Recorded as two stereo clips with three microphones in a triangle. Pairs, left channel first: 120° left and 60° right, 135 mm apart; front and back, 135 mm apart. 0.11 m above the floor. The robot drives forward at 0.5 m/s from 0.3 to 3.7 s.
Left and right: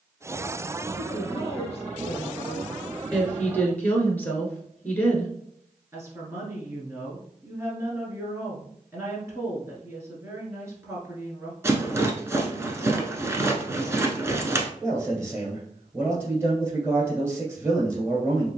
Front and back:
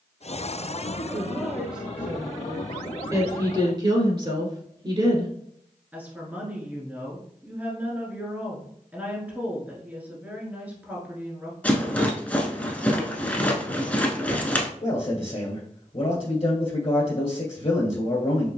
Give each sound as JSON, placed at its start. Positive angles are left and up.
{"t": 1.0, "sound": "a woman speaking", "azimuth_deg": 55, "distance_m": 1.1}
{"t": 3.1, "sound": "a woman speaking", "azimuth_deg": -170, "distance_m": 1.3}
{"t": 5.9, "sound": "a woman speaking", "azimuth_deg": -110, "distance_m": 1.5}
{"t": 11.6, "sound": "a rattle", "azimuth_deg": -55, "distance_m": 0.7}
{"t": 14.8, "sound": "a man speaking", "azimuth_deg": 5, "distance_m": 1.8}